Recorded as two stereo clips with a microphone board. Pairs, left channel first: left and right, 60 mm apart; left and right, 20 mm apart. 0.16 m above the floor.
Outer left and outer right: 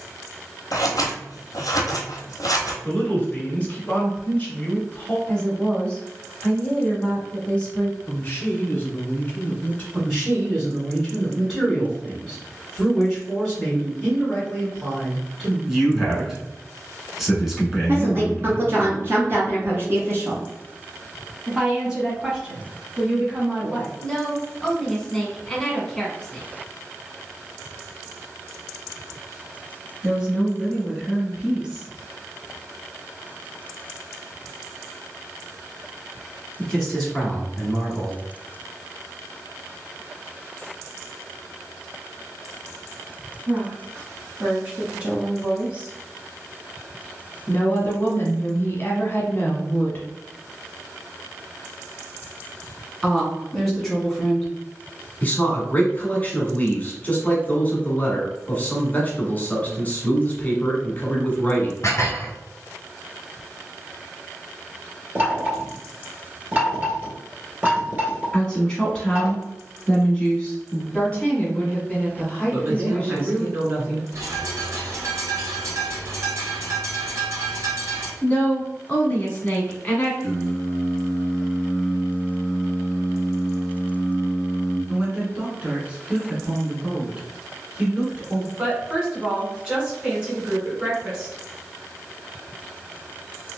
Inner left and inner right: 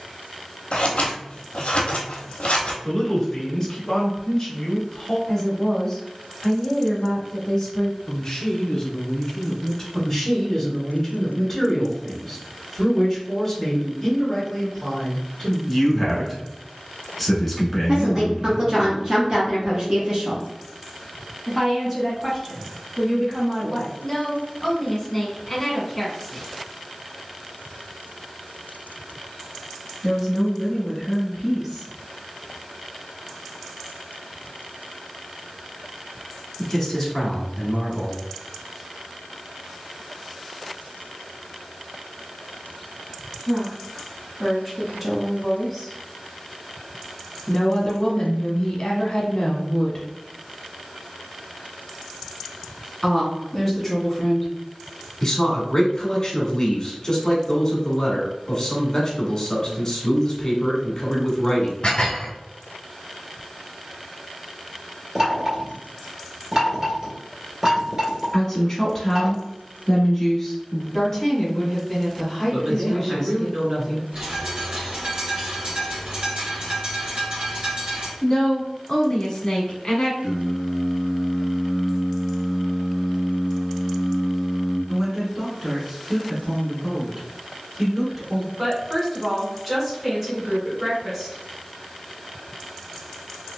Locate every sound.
0.7 s scissors: 80° left, 0.9 m
2.8 s a man speaking: 20° left (ahead or behind), 1.3 m
5.3 s a woman speaking: 15° left (ahead or behind), 1.3 m
8.1 s a man speaking: 20° left (ahead or behind), 1.8 m
9.9 s a man speaking: centre (ahead or behind), 1.6 m
15.7 s a man speaking: 5° right (ahead or behind), 1.5 m
17.9 s a woman speaking: 40° right (ahead or behind), 1.6 m
21.5 s a woman speaking: 15° right (ahead or behind), 1.3 m
24.0 s a woman speaking: 10° left (ahead or behind), 1.2 m
30.0 s a woman speaking: 20° right (ahead or behind), 1.9 m
36.6 s a man speaking: 5° left (ahead or behind), 1.1 m
43.5 s a woman speaking: 20° right (ahead or behind), 1.2 m
47.5 s a woman speaking: 35° left (ahead or behind), 1.4 m
53.0 s a woman speaking: 5° left (ahead or behind), 1.8 m
55.2 s a man speaking: 25° left (ahead or behind), 1.2 m
61.8 s dishes clattering: 50° left (ahead or behind), 1.2 m
65.2 s knocking: 30° right (ahead or behind), 1.5 m
68.3 s a woman speaking: 10° left (ahead or behind), 1.0 m
70.9 s a woman speaking: 20° left (ahead or behind), 1.7 m
72.5 s a man speaking: 35° right (ahead or behind), 1.8 m
74.1 s a bird: 60° right (ahead or behind), 1.7 m
78.2 s a woman speaking: 25° left (ahead or behind), 1.2 m
80.2 s singing: 55° right (ahead or behind), 1.5 m
84.9 s a man speaking: 20° right (ahead or behind), 1.4 m
88.6 s a woman speaking: 15° right (ahead or behind), 1.8 m